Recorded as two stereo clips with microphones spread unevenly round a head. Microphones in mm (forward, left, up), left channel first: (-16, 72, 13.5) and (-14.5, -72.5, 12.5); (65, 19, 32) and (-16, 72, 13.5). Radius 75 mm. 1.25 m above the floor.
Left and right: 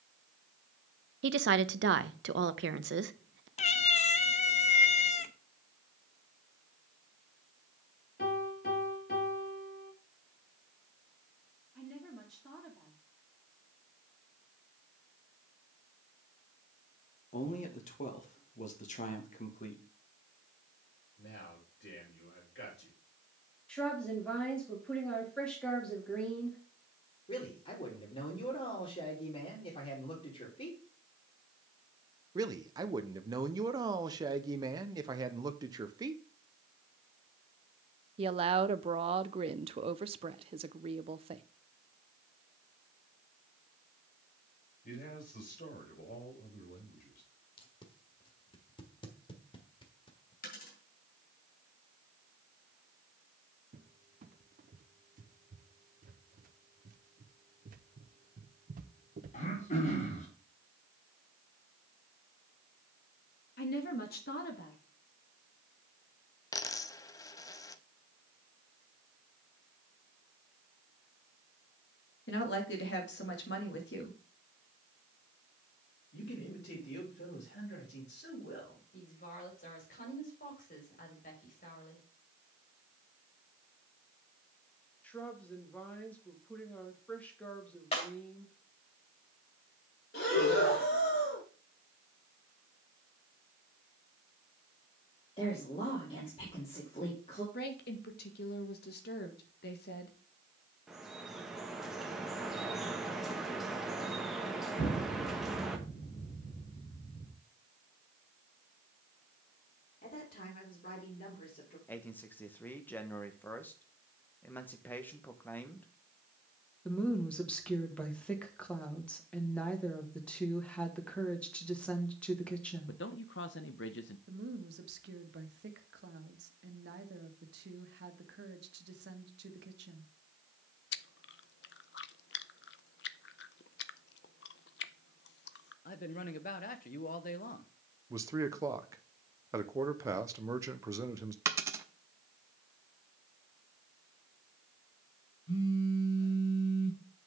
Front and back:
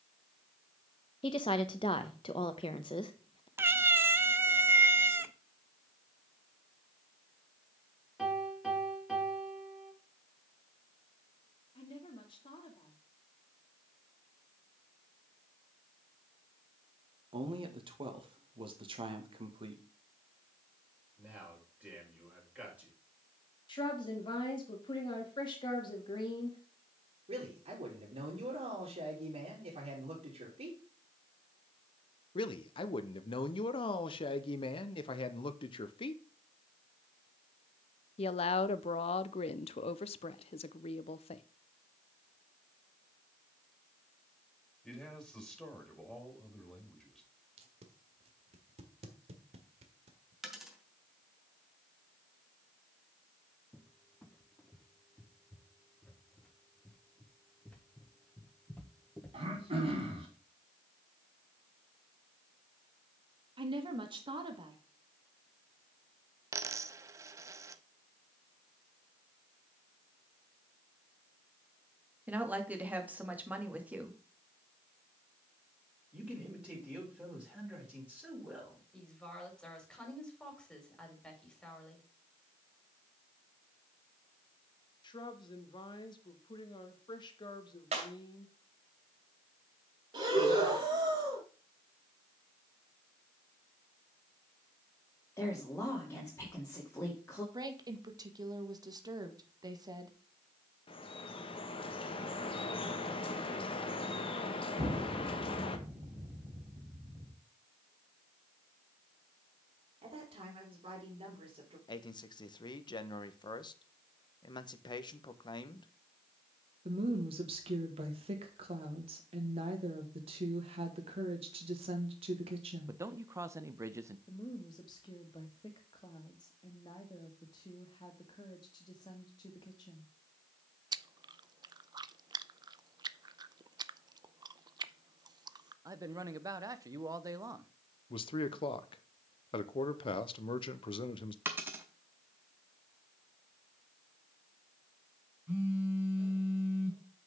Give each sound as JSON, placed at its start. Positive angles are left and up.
{"t": 1.2, "sound": "a woman speaking", "azimuth_deg": -90, "distance_m": 0.7}
{"t": 3.6, "sound": "a cat meowing", "azimuth_deg": 80, "distance_m": 0.5}
{"t": 8.2, "sound": "a piano", "azimuth_deg": 60, "distance_m": 4.5}
{"t": 11.8, "sound": "a woman speaking", "azimuth_deg": 0, "distance_m": 2.0}
{"t": 17.3, "sound": "a man speaking", "azimuth_deg": 125, "distance_m": 1.9}
{"t": 21.2, "sound": "a man speaking", "azimuth_deg": 70, "distance_m": 5.0}
{"t": 23.7, "sound": "a woman speaking", "azimuth_deg": 5, "distance_m": 2.5}
{"t": 27.3, "sound": "a man speaking", "azimuth_deg": 135, "distance_m": 3.0}
{"t": 32.4, "sound": "a man speaking", "azimuth_deg": -35, "distance_m": 0.7}
{"t": 38.2, "sound": "a woman speaking", "azimuth_deg": -45, "distance_m": 0.6}
{"t": 44.8, "sound": "a man speaking", "azimuth_deg": 55, "distance_m": 5.0}
{"t": 47.6, "sound": "tape being pulled", "azimuth_deg": 140, "distance_m": 1.5}
{"t": 50.4, "sound": "a dropped coin", "azimuth_deg": 60, "distance_m": 2.5}
{"t": 53.7, "sound": "a cupboard door", "azimuth_deg": -115, "distance_m": 1.0}
{"t": 59.3, "sound": "throat clearing", "azimuth_deg": 130, "distance_m": 4.0}
{"t": 63.6, "sound": "a woman speaking", "azimuth_deg": 110, "distance_m": 1.7}
{"t": 66.5, "sound": "a dropped coin", "azimuth_deg": 110, "distance_m": 0.5}
{"t": 72.3, "sound": "a woman speaking", "azimuth_deg": 75, "distance_m": 2.0}
{"t": 76.1, "sound": "a man speaking", "azimuth_deg": 70, "distance_m": 5.5}
{"t": 78.9, "sound": "a woman speaking", "azimuth_deg": 50, "distance_m": 4.5}
{"t": 85.0, "sound": "a woman speaking", "azimuth_deg": 10, "distance_m": 1.9}
{"t": 87.9, "sound": "breaking glass", "azimuth_deg": 140, "distance_m": 3.0}
{"t": 90.1, "sound": "breathing", "azimuth_deg": 105, "distance_m": 4.5}
{"t": 95.4, "sound": "a woman speaking", "azimuth_deg": 35, "distance_m": 3.0}
{"t": 97.5, "sound": "a woman speaking", "azimuth_deg": 105, "distance_m": 1.8}
{"t": 100.9, "sound": "dripping", "azimuth_deg": 0, "distance_m": 1.3}
{"t": 104.8, "sound": "an explosion", "azimuth_deg": 100, "distance_m": 5.5}
{"t": 110.0, "sound": "a woman speaking", "azimuth_deg": 120, "distance_m": 3.0}
{"t": 111.9, "sound": "a man speaking", "azimuth_deg": 10, "distance_m": 1.1}
{"t": 116.8, "sound": "a woman speaking", "azimuth_deg": 175, "distance_m": 1.9}
{"t": 122.9, "sound": "a man speaking", "azimuth_deg": 85, "distance_m": 0.6}
{"t": 124.3, "sound": "a woman speaking", "azimuth_deg": -95, "distance_m": 1.5}
{"t": 130.9, "sound": "chewing", "azimuth_deg": 100, "distance_m": 0.5}
{"t": 135.8, "sound": "a man speaking", "azimuth_deg": 105, "distance_m": 0.8}
{"t": 138.1, "sound": "a man speaking", "azimuth_deg": -30, "distance_m": 0.7}
{"t": 141.4, "sound": "a dropped coin", "azimuth_deg": -140, "distance_m": 0.8}
{"t": 145.5, "sound": "a phone buzzing", "azimuth_deg": 70, "distance_m": 3.5}